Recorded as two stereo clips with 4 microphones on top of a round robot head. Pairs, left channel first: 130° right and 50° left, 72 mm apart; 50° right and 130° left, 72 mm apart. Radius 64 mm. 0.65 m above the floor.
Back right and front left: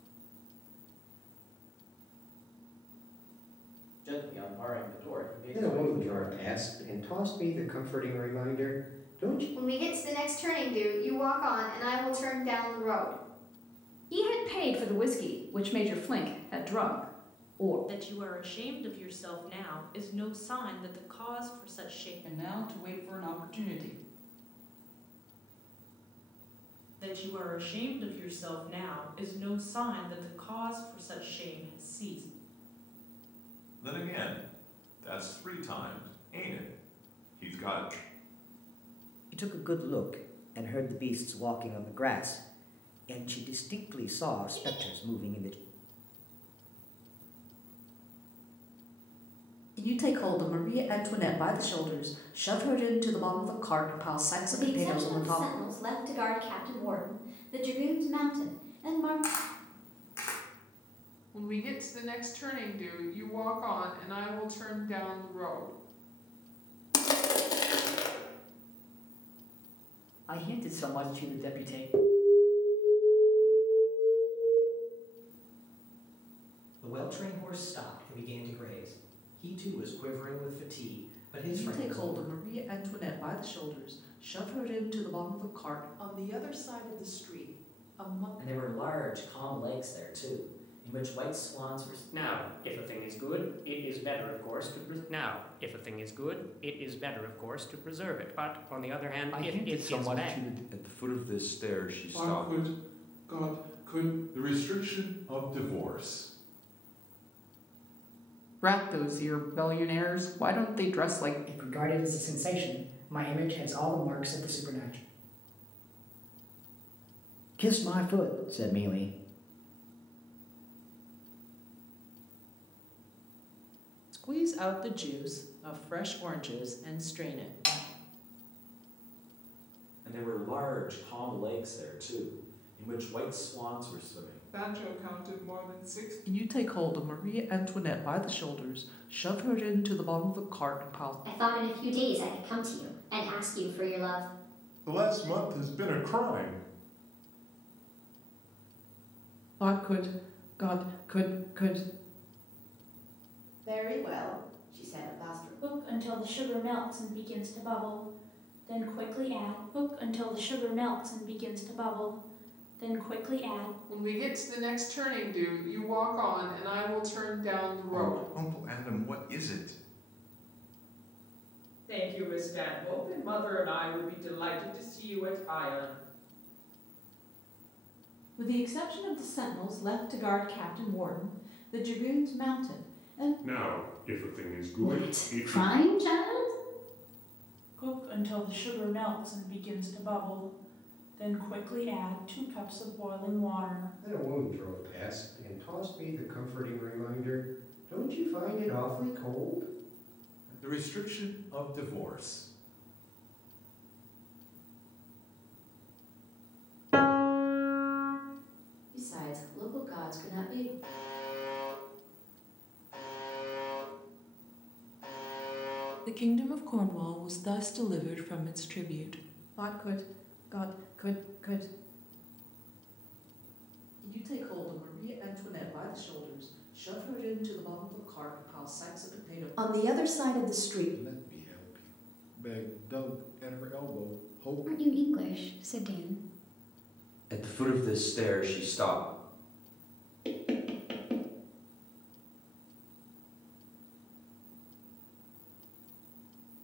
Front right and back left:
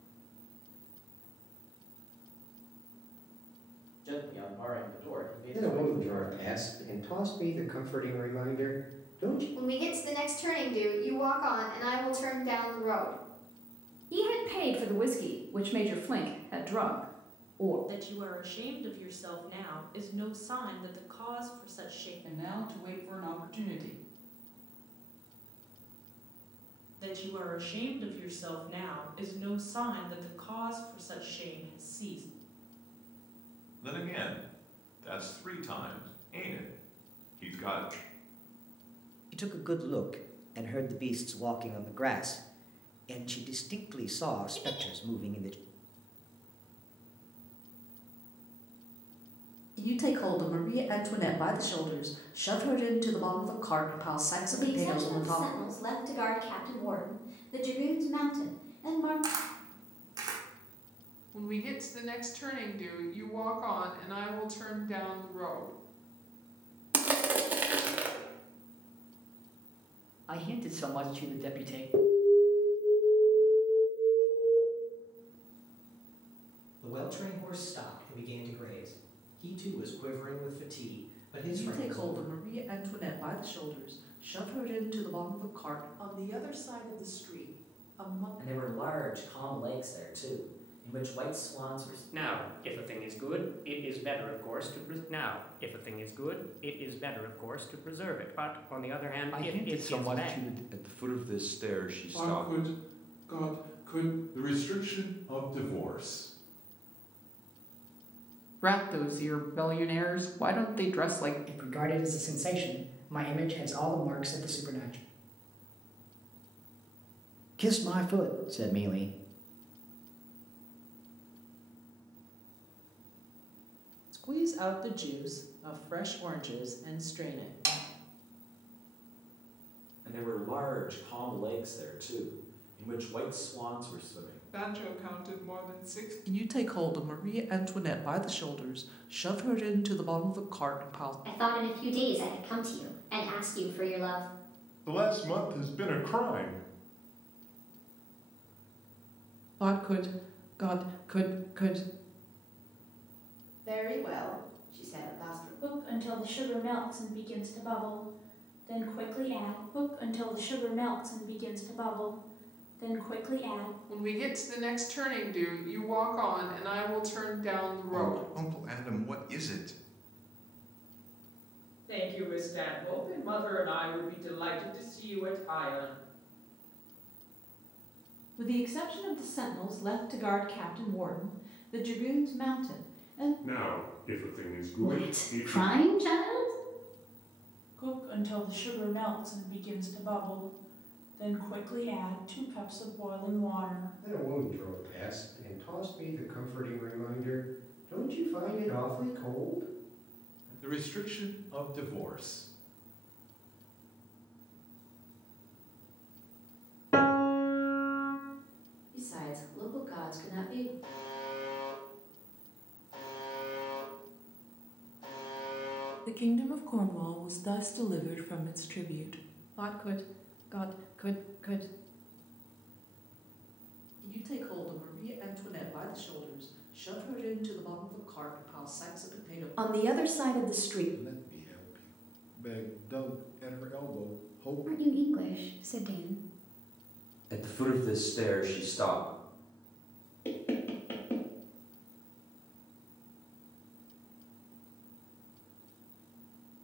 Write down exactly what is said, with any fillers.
Gently unbarring the door, he made then a woman door asked and tossed me the comforting reminder, don't you? When we get to the next turning, dude, you walk on and I will turn down the road. He had paid for the whiskey, which Major Flink had drunk. Or that you are ashamed of yourself now is no sign that the cause for such shame. And now to wait for an opportunity. That you are ashamed of yourself now is no sign that the cause for such shame has ceased. Then again, that's three times, ain't it? He's got it. She took a good look and heard the beasts walking on the grass, and she distinctly saw specters moving in the... You take hold of Maria Antoinette by the shoulders, shove her into the bottom of the cart, and pile sacks of potatoes on the top. The sentinels left to guard Captain Warden, the dragoons mounted, and march. When we get to the next turning, dude, you walk on, and I will turn down the road. I hinted so much to the deputy. The well-trained horse stopped and began to graze. He too was quivering with fatigue, but his friend... You take hold of Maria Antoinette by the shoulders, shove her into the bottom of the cart. On the other side of the street, a monk... And there were large, calm lakes there too, in which white swans were... Now, if a thing is good, it is better, of course, to... Pres now, if a thing is good, it is better, of course, to preserve it. But, on the other hand, I it is so much at the foot of this stair, she stopped. Could, God, could the restriction of divorce... Rat those here, billionaires. Why don't they dress like... If regarded as a sensation, my image has all the marks of the supernatural. Kiss my foot, said Mealy. Squeeze out the juice of fresh oranges and strain it. And there were large, calm lakes there, too, in which white swans were swimming. That joke counted more than sixty. You take hold of Maria Antoinette by the shoulders, shove her into the bottom of the cart, and pile... I thought in a few days I could come to you and ask you for your love. The last month has been a crime. God could, God could, could... Very well, she said at last. Cook until the sugar melts and begins to bubble. Then quickly add. Cook until the sugar melts and begins to bubble. Then quickly add. When we get to the next turning, dude, you walk on, and I will turn down the road. Oh, Uncle Adam, what is it? Thank you, Miss Stanhope, and Mother and I would be delighted to see you at Ion. With the exception of the sentinels left to guard Captain Warden, the dragoons mounted, and... Now, if a thing is good... What? Crying, child? Cook until the sugar melts and begins to bubble. Then quickly add two cups of boiling water. Then a woman drove past and tossed me the comforting reminder, don't you find it awfully cold? The restriction of divorce. Besides, local gods could not be... The kingdom of Cornwall was thus delivered from its tribute. God could... God could, could. You take hold of Maria Antoinette by the shoulders, shove her into the bottom of the cart, and pile sacks of potatoes. On the other side of the street. Let me help you, begged Doug at her elbow. Hope. Aren't you English? Said Dan. At the foot of this stair, she stopped.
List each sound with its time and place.
4.0 s a man speaking: 80° right, 2 m
5.5 s a man speaking: 70° right, 2.0 m
9.6 s a woman speaking: 60° right, 1.8 m
14.1 s a woman speaking: 155° left, 0.7 m
17.9 s a woman speaking: 150° left, 0.9 m
22.2 s a woman speaking: 145° left, 1.2 m
27.0 s a woman speaking: 105° left, 1.4 m
33.8 s a man speaking: 110° right, 1.1 m
37.9 s a finger snap: 70° right, 2.5 m
39.3 s a man speaking: 125° right, 0.6 m
44.5 s a giggle: 40° left, 0.6 m
49.8 s a woman speaking: 85° right, 0.9 m
54.5 s a woman speaking: 15° right, 1.7 m
59.2 s a camera shutter: 170° left, 0.6 m
61.3 s a woman speaking: 105° right, 1.1 m
66.9 s crushing: 165° right, 0.5 m
70.3 s a man speaking: 160° right, 0.9 m
71.9 s an alarm: 20° right, 1.4 m
76.8 s a man speaking: 60° right, 2 m
81.5 s a woman speaking: 170° left, 1.1 m
86.0 s a woman speaking: 120° left, 1.3 m
88.4 s a man speaking: 100° right, 1.1 m
92.1 s a man speaking: 150° right, 1.0 m
95.1 s a man speaking: 30° right, 0.6 m
99.3 s a man speaking: straight ahead, 0.6 m
100.7 s a man speaking: 175° right, 0.6 m
102.1 s a woman speaking: straight ahead, 1.6 m
104.3 s a man speaking: 20° right, 1.1 m
108.6 s a woman speaking: 95° right, 0.6 m
111.5 s a man speaking: 60° left, 1.1 m
117.6 s a man speaking: 145° right, 0.5 m
124.1 s a woman speaking: 135° left, 0.7 m
127.7 s a snare drum: 160° left, 1.0 m
130.1 s a man speaking: 85° left, 1.0 m
134.5 s a woman speaking: 30° left, 1.2 m
136.3 s a woman speaking: 155° right, 0.5 m
141.2 s a woman speaking: 20° left, 1.5 m
144.9 s a man speaking: 15° left, 0.8 m
149.6 s a woman speaking: 165° right, 0.8 m
153.7 s a woman speaking: 40° left, 1.7 m
155.6 s a woman speaking: 5° left, 2 m
159.7 s a woman speaking: 30° right, 1.1 m
163.9 s a woman speaking: 45° left, 1.3 m
167.9 s a man speaking: 140° right, 0.8 m
171.9 s a woman speaking: 75° right, 2.0 m
178.4 s a woman speaking: 120° right, 0.7 m
183.4 s a man speaking: 30° right, 0.8 m
184.8 s a woman speaking: 125° right, 1.3 m
187.8 s a woman speaking: 65° right, 1.6 m
194.0 s a man speaking: 10° left, 2.5 m
200.6 s a man speaking: 120° right, 0.9 m
206.9 s a piano: 5° right, 1.3 m
208.9 s a woman speaking: 15° left, 2 m
210.8 s a buzzer: 70° right, 2.5 m
216.1 s a woman speaking: 60° right, 0.6 m
219.6 s a woman speaking: 105° right, 0.6 m
224.0 s a woman speaking: 30° left, 1.5 m
229.6 s a woman speaking: 70° left, 0.8 m
230.9 s a man speaking: 90° right, 0.7 m
234.7 s a woman speaking: 130° left, 0.8 m
237.3 s a man speaking: 60° right, 1.0 m
240.2 s knocking: 20° right, 0.9 m